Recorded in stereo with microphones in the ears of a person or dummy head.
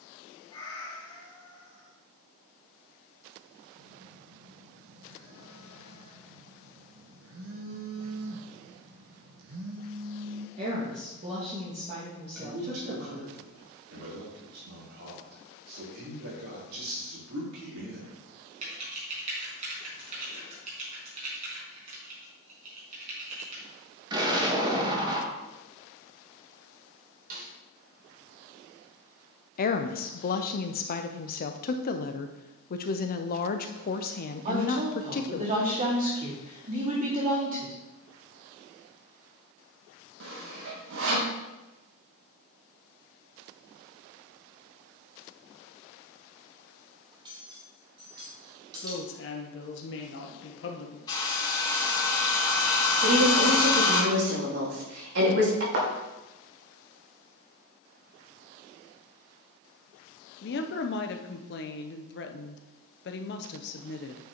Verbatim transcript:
Aramis, blushing in spite of himself, took the clue. Well, it's not hard. So any record just as the brew came in. Aramis, blushing in spite of himself, took the letter, which was in a large, coarse hand, and not particularly. That I should ask you, and he would be delighted. Those anvils may not be public. But he was limited to monosyllables, and it was... The emperor might have complained and threatened, but he must have submitted.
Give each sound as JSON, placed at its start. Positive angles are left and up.
{"t": 0.5, "sound": "a cat meowing", "side_deg": 20, "distance_m": 3.0}
{"t": 3.8, "sound": "a phone buzzing", "side_deg": -70, "distance_m": 1.1}
{"t": 10.6, "sound": "a woman speaking", "side_deg": -40, "distance_m": 1.9}
{"t": 12.3, "sound": "a man speaking", "side_deg": -80, "distance_m": 3.5}
{"t": 18.6, "sound": "typing on a keyboard", "side_deg": -40, "distance_m": 4.0}
{"t": 24.1, "sound": "an explosion", "side_deg": -20, "distance_m": 1.4}
{"t": 27.3, "sound": "a snare drum", "side_deg": -50, "distance_m": 2.0}
{"t": 29.6, "sound": "a woman speaking", "side_deg": 50, "distance_m": 0.6}
{"t": 34.5, "sound": "a woman speaking", "side_deg": -40, "distance_m": 2.0}
{"t": 40.2, "sound": "sawing", "side_deg": -70, "distance_m": 1.1}
{"t": 47.1, "sound": "cutlery clinking", "side_deg": -25, "distance_m": 2.0}
{"t": 48.8, "sound": "a woman speaking", "side_deg": 60, "distance_m": 1.1}
{"t": 51.1, "sound": "a hair dryer", "side_deg": 20, "distance_m": 2.0}
{"t": 53.0, "sound": "a woman speaking", "side_deg": -80, "distance_m": 3.0}
{"t": 55.7, "sound": "a thud", "side_deg": -55, "distance_m": 2.0}
{"t": 60.4, "sound": "a woman speaking", "side_deg": 55, "distance_m": 0.7}